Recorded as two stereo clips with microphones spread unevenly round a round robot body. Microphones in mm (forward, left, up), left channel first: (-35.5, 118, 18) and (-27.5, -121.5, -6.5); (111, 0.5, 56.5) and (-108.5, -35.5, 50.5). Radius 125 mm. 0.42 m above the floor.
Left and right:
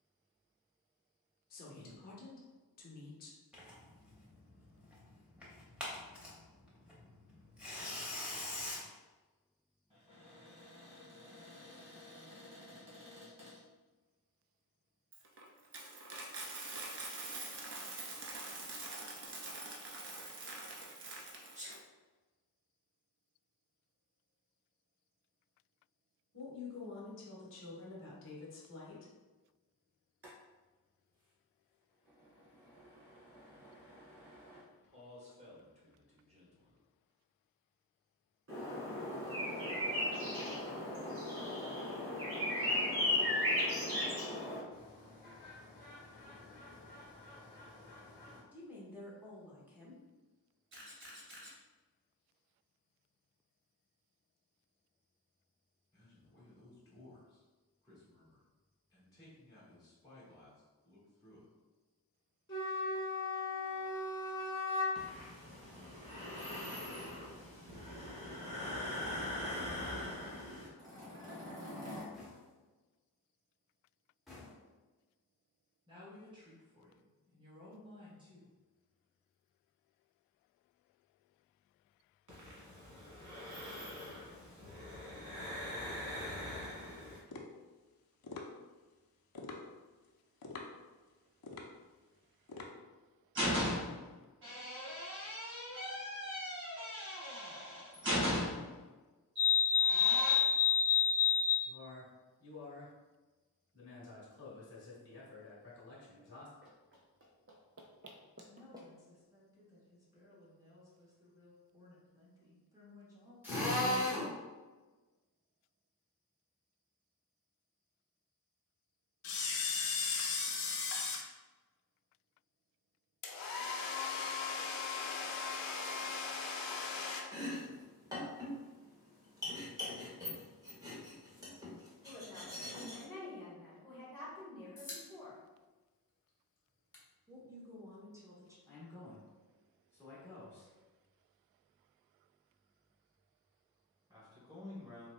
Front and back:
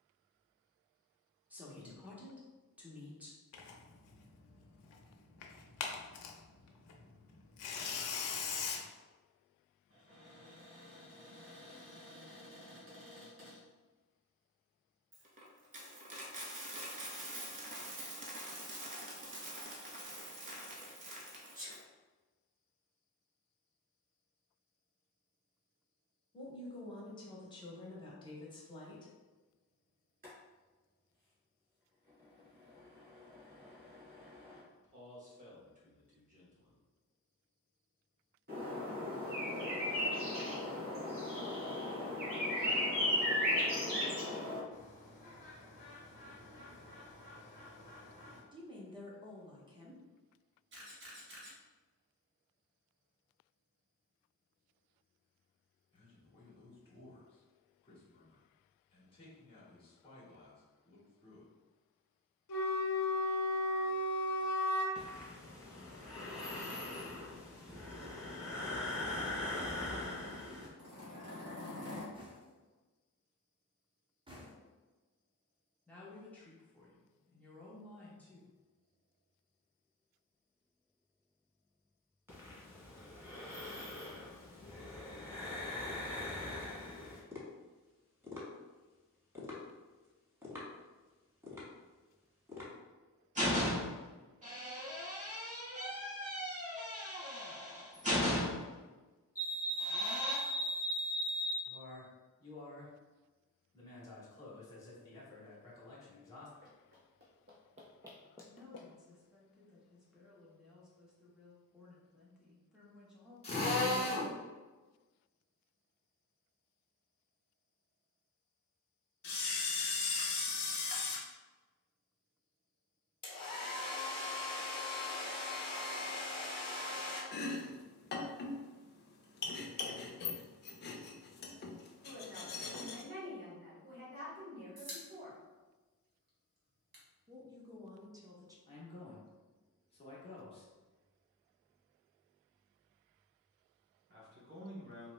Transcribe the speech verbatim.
So he departed to meet Won't you go on and tell the children about David's flight? Pause fell between the two gentlemen. Do you mean they're all like him? Taking out his spyglass, looked through it. Now we have a treat for you, in your own mind too. You are... The man's eyes closed as if the effort at recollection exhausted. No one suspected that his barrel of nails was the real horn of plenty, from which all... Won't you go on and tell the ch- I'm going. So I goes. After going round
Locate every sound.
1.5 s a woman speaking: 115° left, 0.8 m
3.5 s tearing paper: 5° right, 0.6 m
9.9 s a cupboard door: 150° right, 1.6 m
15.1 s a dropped coin: 115° right, 0.7 m
21.6 s a sneeze: 135° right, 1.5 m
26.3 s a woman speaking: 75° left, 1.0 m
30.2 s boiling: 120° right, 1.8 m
34.7 s a man speaking: 135° right, 1.3 m
38.5 s a bird: 125° right, 1.8 m
44.7 s a bird: 40° left, 1.6 m
48.5 s a woman speaking: 150° right, 0.8 m
50.7 s a camera shutter: 130° right, 1.1 m
55.9 s a man speaking: 25° left, 1.4 m
62.5 s a flute: 20° left, 0.8 m
65.0 s breathing: 85° right, 1.4 m
70.8 s a zipper: 140° right, 1.9 m
72.1 s knocking: 165° right, 0.7 m
75.9 s a woman speaking: 70° right, 0.8 m
82.3 s breathing: 90° right, 1.4 m
87.3 s tapping: 110° left, 0.6 m
93.3 s a door slam: 115° right, 2.0 m
99.3 s a fire alarm: 60° right, 2.0 m
101.7 s a man speaking: 80° left, 1.1 m
106.6 s running footsteps: 130° right, 1.4 m; by 108.9 s 5° right, 0.6 m
108.5 s a woman speaking: 95° right, 1.0 m
113.4 s a drill: 25° right, 1.1 m
119.2 s a camera shutter: 60° left, 0.8 m
123.2 s a hair dryer: 80° left, 0.6 m
127.3 s chopping: 20° right, 0.6 m
132.0 s a woman speaking: 175° right, 1.2 m
134.8 s a pop: 175° left, 1.2 m
137.3 s a woman speaking: 130° right, 0.7 m
138.7 s a man speaking: 10° left, 1.0 m
144.1 s a man speaking: 155° right, 1.5 m